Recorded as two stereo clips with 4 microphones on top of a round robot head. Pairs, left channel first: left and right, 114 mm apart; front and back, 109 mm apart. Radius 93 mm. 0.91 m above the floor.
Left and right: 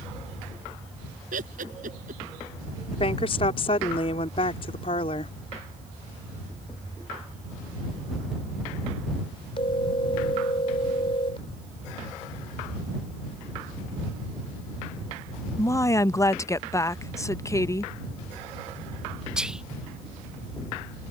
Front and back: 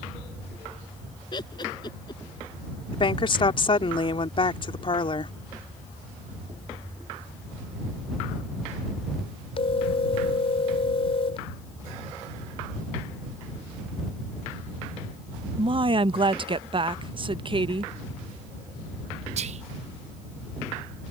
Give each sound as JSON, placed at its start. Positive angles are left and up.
{"t": 1.3, "sound": "laughter", "azimuth_deg": -65}
{"t": 2.9, "sound": "a woman speaking", "azimuth_deg": 40}
{"t": 9.6, "sound": "a phone ringing", "azimuth_deg": 35}
{"t": 15.6, "sound": "a woman speaking", "azimuth_deg": 150}
{"t": 19.4, "sound": "whispering", "azimuth_deg": -175}